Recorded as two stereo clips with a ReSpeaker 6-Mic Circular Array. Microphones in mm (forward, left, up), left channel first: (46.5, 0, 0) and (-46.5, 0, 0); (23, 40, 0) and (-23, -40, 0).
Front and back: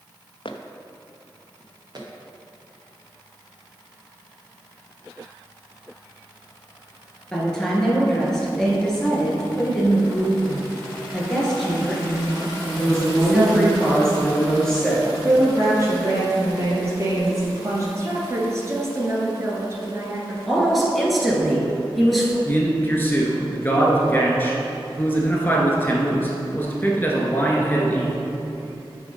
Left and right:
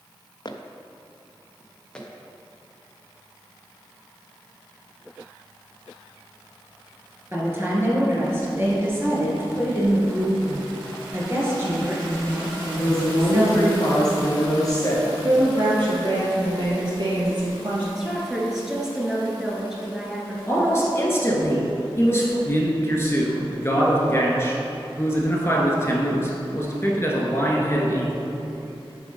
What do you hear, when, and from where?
0.5 s footsteps: 20° left, 0.9 m; by 2.1 s 145° left, 2.0 m
7.3 s a woman speaking: 80° right, 2 m
12.8 s a woman speaking: 80° left, 1.8 m
15.0 s a woman speaking: 130° right, 2.5 m
18.0 s a woman speaking: 160° left, 1.3 m
20.5 s a woman speaking: 90° left, 1.3 m
22.4 s a man speaking: 40° left, 1.3 m